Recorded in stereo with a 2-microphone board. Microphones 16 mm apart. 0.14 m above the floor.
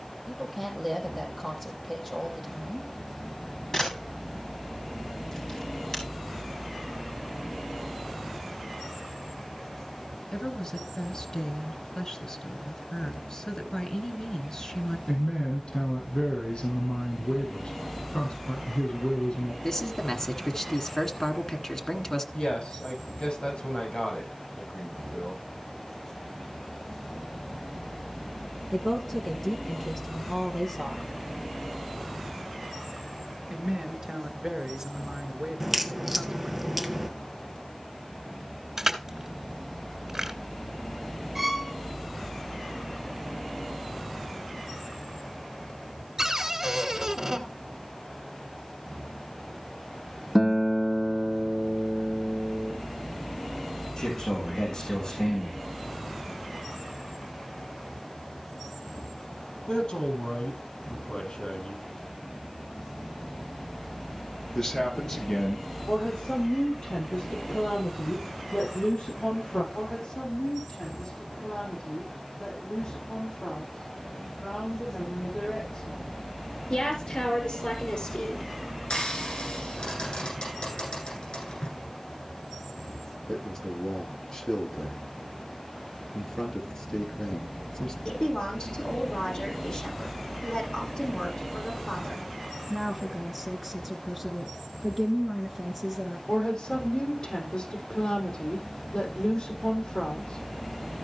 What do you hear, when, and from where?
0.3 s a woman speaking: 5° left (ahead or behind), 4.5 m
3.7 s a camera shutter: 30° left (ahead or behind), 5.5 m
10.3 s a woman speaking: 45° left (ahead or behind), 2.0 m
15.1 s a man speaking: 75° left (ahead or behind), 5 m
19.6 s a man speaking: 30° left (ahead or behind), 1.7 m
22.3 s a man speaking: 70° left (ahead or behind), 6.5 m
28.7 s a woman speaking: 15° left (ahead or behind), 3 m
33.5 s a man speaking: 40° right (ahead or behind), 1.4 m
35.6 s a crack: 15° right (ahead or behind), 1.0 m
38.8 s crushing: 25° right (ahead or behind), 1.5 m
41.4 s a violin: 10° right (ahead or behind), 3 m
46.2 s a cupboard door: 30° right (ahead or behind), 1.3 m
50.4 s a guitar: 5° right (ahead or behind), 1.7 m
54.0 s a man speaking: 45° left (ahead or behind), 5.5 m
59.7 s a man speaking: 70° left (ahead or behind), 4 m
64.5 s a man speaking: 30° left (ahead or behind), 3.5 m
65.9 s a woman speaking: 80° left, 9 m
69.7 s a woman speaking: 45° left (ahead or behind), 7 m
76.7 s a woman speaking: 60° left (ahead or behind), 3 m
78.9 s frying: 75° left (ahead or behind), 7 m
83.3 s a man speaking: 40° left (ahead or behind), 3 m
88.0 s a woman speaking: 50° left (ahead or behind), 8 m
92.7 s a woman speaking: centre (ahead or behind), 1.6 m
96.3 s a woman speaking: 65° left (ahead or behind), 4.5 m